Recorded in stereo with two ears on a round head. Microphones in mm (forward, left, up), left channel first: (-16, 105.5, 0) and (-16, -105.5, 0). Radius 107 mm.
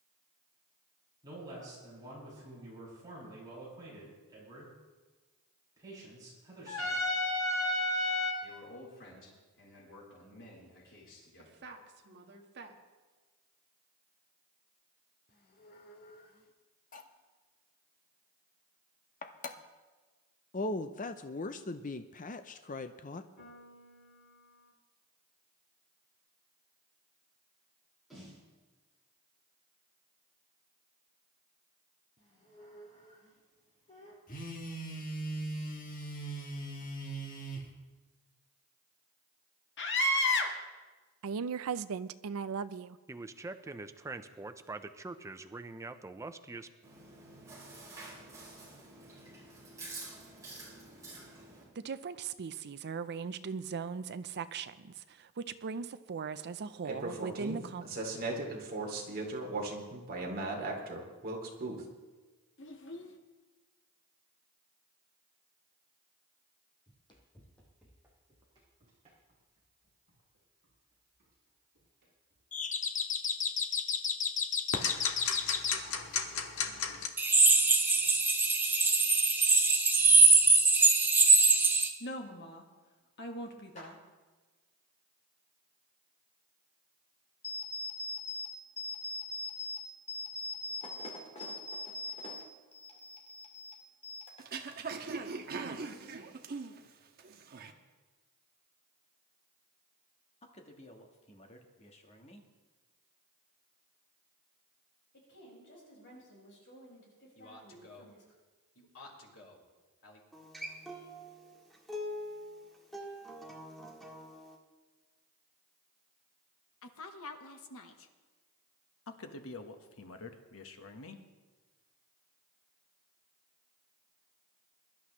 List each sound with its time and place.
1.2 s a man speaking: 15° right (ahead or behind), 7 m
6.7 s a trumpet: 65° left (ahead or behind), 4.5 m
8.4 s a man speaking: 55° left (ahead or behind), 4 m
11.4 s a woman speaking: 45° right (ahead or behind), 1.5 m
15.3 s a squeak: 40° left (ahead or behind), 1.3 m
16.9 s cutlery clinking: 35° left (ahead or behind), 0.8 m
20.5 s a woman speaking: 35° left (ahead or behind), 0.5 m
23.4 s a piano: 55° left (ahead or behind), 8 m
28.1 s a snare drum: centre (ahead or behind), 8 m
32.2 s a squeak: 30° left (ahead or behind), 4 m
34.3 s a phone buzzing: 35° left (ahead or behind), 1.4 m
39.8 s a scream: 55° left (ahead or behind), 1.8 m
41.2 s a woman speaking: 65° right (ahead or behind), 0.5 m
43.1 s a man speaking: 15° right (ahead or behind), 0.7 m
46.8 s chewing: 15° right (ahead or behind), 4 m
51.8 s a woman speaking: 45° right (ahead or behind), 0.6 m
56.8 s a man speaking: 40° right (ahead or behind), 2.5 m
62.6 s a child speaking: 50° left (ahead or behind), 1.5 m
66.9 s running footsteps: 30° left (ahead or behind), 2.5 m; by 72.4 s 45° right (ahead or behind), 8.5 m
72.5 s a doorbell: 30° left (ahead or behind), 0.7 m
74.7 s ticking: 60° left (ahead or behind), 1.2 m
77.2 s a drill: 10° right (ahead or behind), 0.9 m
82.0 s a woman speaking: 45° left (ahead or behind), 1.8 m
83.8 s a clap: 35° left (ahead or behind), 7.5 m
87.4 s an alarm clock: 25° left (ahead or behind), 2.0 m
94.4 s throat clearing: 40° right (ahead or behind), 0.9 m
100.4 s a man speaking: 25° left (ahead or behind), 1.4 m
105.1 s a woman speaking: 50° left (ahead or behind), 5.5 m
107.3 s a man speaking: 65° left (ahead or behind), 3.5 m
110.3 s a guitar: centre (ahead or behind), 1.6 m
116.8 s a woman speaking: 65° left (ahead or behind), 1.3 m
119.1 s a man speaking: 65° left (ahead or behind), 1.3 m